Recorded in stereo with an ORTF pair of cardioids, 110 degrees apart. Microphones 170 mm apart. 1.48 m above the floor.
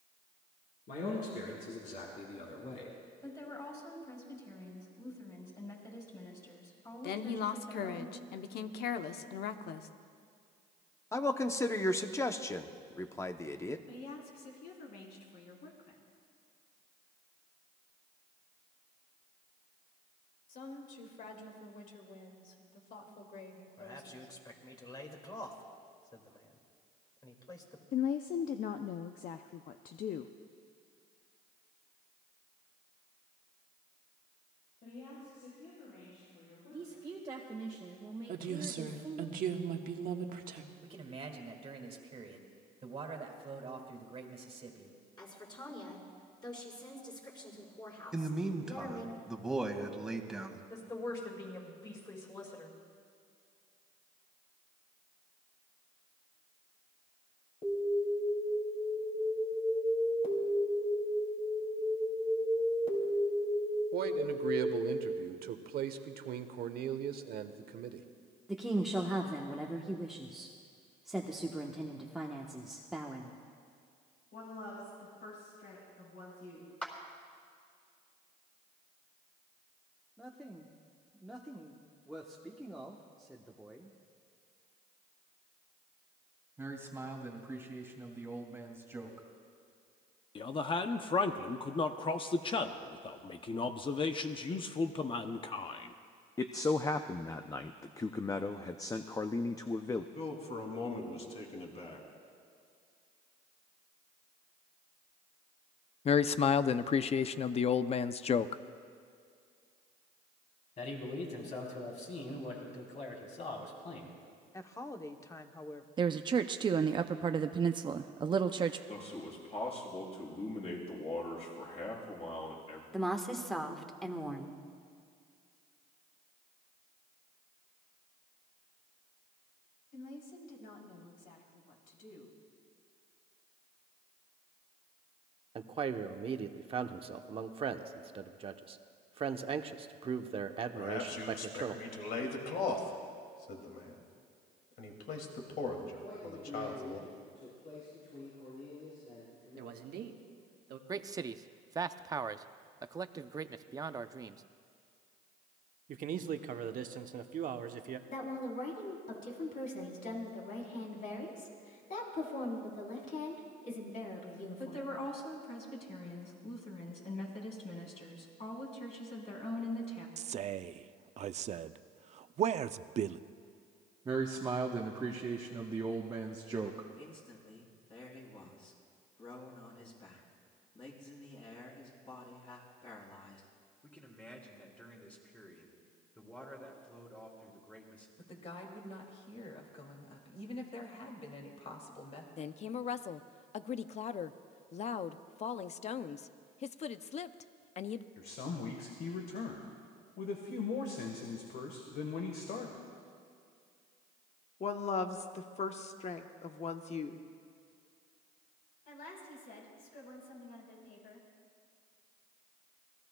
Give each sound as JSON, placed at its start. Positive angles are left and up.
{"t": 0.9, "sound": "a man speaking", "azimuth_deg": 60, "distance_m": 5.0}
{"t": 3.2, "sound": "a woman speaking", "azimuth_deg": 20, "distance_m": 5.5}
{"t": 7.0, "sound": "a woman speaking", "azimuth_deg": 70, "distance_m": 0.9}
{"t": 11.1, "sound": "a man speaking", "azimuth_deg": 15, "distance_m": 0.8}
{"t": 13.9, "sound": "a woman speaking", "azimuth_deg": 65, "distance_m": 4.0}
{"t": 20.5, "sound": "a woman speaking", "azimuth_deg": 50, "distance_m": 2.5}
{"t": 23.8, "sound": "a man speaking", "azimuth_deg": 25, "distance_m": 2.5}
{"t": 27.9, "sound": "a woman speaking", "azimuth_deg": 55, "distance_m": 0.6}
{"t": 34.8, "sound": "a woman speaking", "azimuth_deg": 65, "distance_m": 8.0}
{"t": 36.7, "sound": "a woman speaking", "azimuth_deg": -20, "distance_m": 1.7}
{"t": 38.3, "sound": "a woman speaking", "azimuth_deg": -60, "distance_m": 1.5}
{"t": 40.8, "sound": "a man speaking", "azimuth_deg": -35, "distance_m": 2.5}
{"t": 45.2, "sound": "a woman speaking", "azimuth_deg": 25, "distance_m": 5.5}
{"t": 48.1, "sound": "a man speaking", "azimuth_deg": -5, "distance_m": 2.0}
{"t": 50.7, "sound": "a woman speaking", "azimuth_deg": 25, "distance_m": 6.0}
{"t": 57.6, "sound": "an alarm", "azimuth_deg": 35, "distance_m": 3.5}
{"t": 63.9, "sound": "a man speaking", "azimuth_deg": -65, "distance_m": 1.1}
{"t": 68.5, "sound": "a woman speaking", "azimuth_deg": 0, "distance_m": 1.1}
{"t": 74.3, "sound": "a woman speaking", "azimuth_deg": 65, "distance_m": 4.5}
{"t": 76.8, "sound": "a clap", "azimuth_deg": 10, "distance_m": 3.5}
{"t": 80.2, "sound": "a man speaking", "azimuth_deg": 0, "distance_m": 1.1}
{"t": 86.6, "sound": "a man speaking", "azimuth_deg": -15, "distance_m": 2.5}
{"t": 90.3, "sound": "a man speaking", "azimuth_deg": 30, "distance_m": 0.7}
{"t": 96.4, "sound": "a man speaking", "azimuth_deg": 20, "distance_m": 0.5}
{"t": 100.2, "sound": "a man speaking", "azimuth_deg": 40, "distance_m": 3.0}
{"t": 106.0, "sound": "a man speaking", "azimuth_deg": 35, "distance_m": 0.6}
{"t": 110.8, "sound": "a man speaking", "azimuth_deg": 45, "distance_m": 4.0}
{"t": 114.5, "sound": "a woman speaking", "azimuth_deg": 20, "distance_m": 1.0}
{"t": 116.0, "sound": "a woman speaking", "azimuth_deg": -30, "distance_m": 0.5}
{"t": 118.9, "sound": "a man speaking", "azimuth_deg": 35, "distance_m": 6.5}
{"t": 122.9, "sound": "a woman speaking", "azimuth_deg": 0, "distance_m": 1.5}
{"t": 129.9, "sound": "a woman speaking", "azimuth_deg": 55, "distance_m": 3.5}
{"t": 135.6, "sound": "a man speaking", "azimuth_deg": -35, "distance_m": 1.0}
{"t": 140.8, "sound": "a man speaking", "azimuth_deg": 65, "distance_m": 2.5}
{"t": 146.0, "sound": "a man speaking", "azimuth_deg": 50, "distance_m": 6.5}
{"t": 149.6, "sound": "a man speaking", "azimuth_deg": -70, "distance_m": 1.4}
{"t": 150.9, "sound": "a man speaking", "azimuth_deg": -20, "distance_m": 0.6}
{"t": 155.9, "sound": "a man speaking", "azimuth_deg": -55, "distance_m": 1.0}
{"t": 158.1, "sound": "a woman speaking", "azimuth_deg": 50, "distance_m": 4.0}
{"t": 164.6, "sound": "a woman speaking", "azimuth_deg": 40, "distance_m": 5.0}
{"t": 170.2, "sound": "a man speaking", "azimuth_deg": -45, "distance_m": 0.5}
{"t": 174.1, "sound": "a man speaking", "azimuth_deg": -25, "distance_m": 1.2}
{"t": 177.0, "sound": "a man speaking", "azimuth_deg": 35, "distance_m": 5.5}
{"t": 183.8, "sound": "a man speaking", "azimuth_deg": 10, "distance_m": 3.5}
{"t": 188.2, "sound": "a woman speaking", "azimuth_deg": 35, "distance_m": 2.5}
{"t": 192.4, "sound": "a woman speaking", "azimuth_deg": 40, "distance_m": 0.6}
{"t": 198.2, "sound": "a man speaking", "azimuth_deg": 65, "distance_m": 1.5}
{"t": 204.6, "sound": "a woman speaking", "azimuth_deg": 40, "distance_m": 1.1}
{"t": 208.8, "sound": "a woman speaking", "azimuth_deg": 60, "distance_m": 5.0}